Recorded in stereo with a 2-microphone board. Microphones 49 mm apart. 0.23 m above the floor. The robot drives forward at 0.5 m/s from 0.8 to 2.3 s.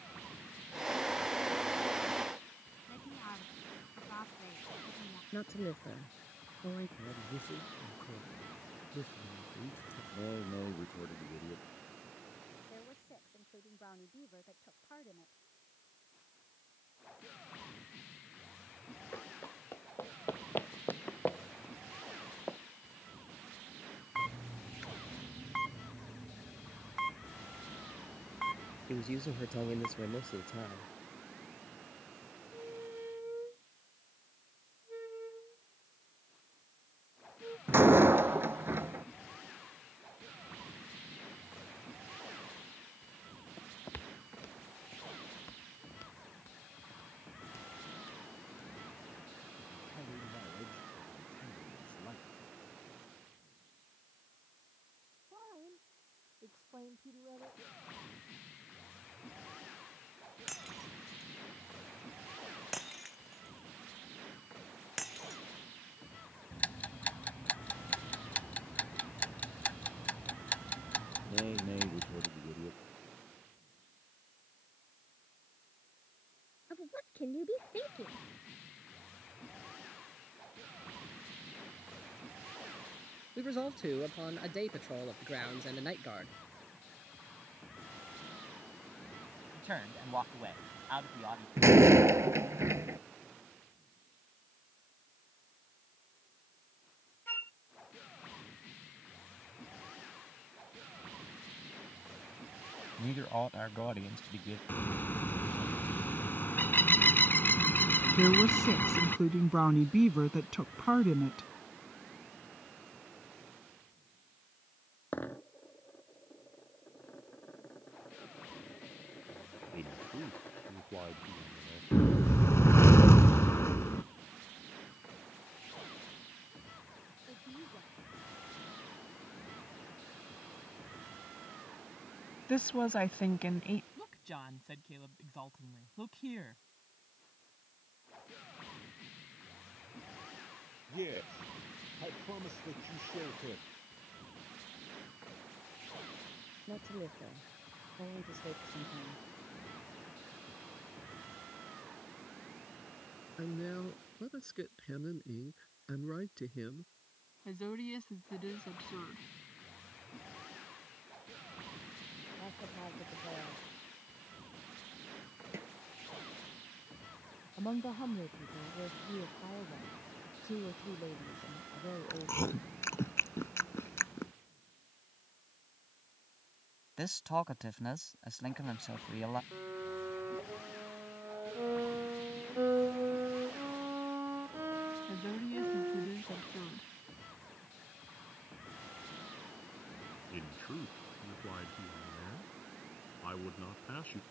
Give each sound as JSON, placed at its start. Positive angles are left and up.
{"t": 2.9, "sound": "a woman speaking", "side_deg": 55}
{"t": 5.3, "sound": "a woman speaking", "side_deg": 70}
{"t": 7.0, "sound": "a man speaking", "side_deg": 45}
{"t": 10.1, "sound": "a man speaking", "side_deg": 80}
{"t": 12.7, "sound": "a woman speaking", "side_deg": 80}
{"t": 19.1, "sound": "running footsteps", "side_deg": 60}
{"t": 24.1, "sound": "a camera shutter", "side_deg": 0}
{"t": 28.9, "sound": "a man speaking", "side_deg": 20}
{"t": 32.5, "sound": "a squeak", "side_deg": -50}
{"t": 37.7, "sound": "a door slam", "side_deg": -50}
{"t": 43.6, "sound": "footsteps", "side_deg": 35}
{"t": 49.7, "sound": "a man speaking", "side_deg": 25}
{"t": 55.3, "sound": "a woman speaking", "side_deg": -70}
{"t": 60.5, "sound": "breaking glass", "side_deg": 0}
{"t": 66.5, "sound": "ticking", "side_deg": 35}
{"t": 71.3, "sound": "a man speaking", "side_deg": -35}
{"t": 76.7, "sound": "a woman speaking", "side_deg": 35}
{"t": 83.4, "sound": "a man speaking", "side_deg": -10}
{"t": 89.5, "sound": "a man speaking", "side_deg": -35}
{"t": 91.6, "sound": "a door slam", "side_deg": -70}
{"t": 97.3, "sound": "a flute", "side_deg": 45}
{"t": 103.0, "sound": "a man speaking", "side_deg": 25}
{"t": 104.7, "sound": "a bird", "side_deg": 45}
{"t": 108.2, "sound": "a woman speaking", "side_deg": -10}
{"t": 115.1, "sound": "a dropped coin", "side_deg": 40}
{"t": 119.7, "sound": "a man speaking", "side_deg": -40}
{"t": 121.9, "sound": "a whoosh", "side_deg": 70}
{"t": 127.3, "sound": "a woman speaking", "side_deg": 0}
{"t": 132.5, "sound": "a woman speaking", "side_deg": 30}
{"t": 134.0, "sound": "a woman speaking", "side_deg": 5}
{"t": 140.9, "sound": "a man speaking", "side_deg": -70}
{"t": 146.7, "sound": "a woman speaking", "side_deg": -60}
{"t": 153.4, "sound": "a woman speaking", "side_deg": 10}
{"t": 157.4, "sound": "a woman speaking", "side_deg": 25}
{"t": 162.4, "sound": "a woman speaking", "side_deg": 40}
{"t": 165.5, "sound": "a snare drum", "side_deg": -60}
{"t": 167.6, "sound": "a woman speaking", "side_deg": 80}
{"t": 172.1, "sound": "chewing", "side_deg": 70}
{"t": 177.0, "sound": "a man speaking", "side_deg": -5}
{"t": 179.5, "sound": "a violin", "side_deg": -55}
{"t": 185.1, "sound": "a woman speaking", "side_deg": 40}
{"t": 190.3, "sound": "a man speaking", "side_deg": 30}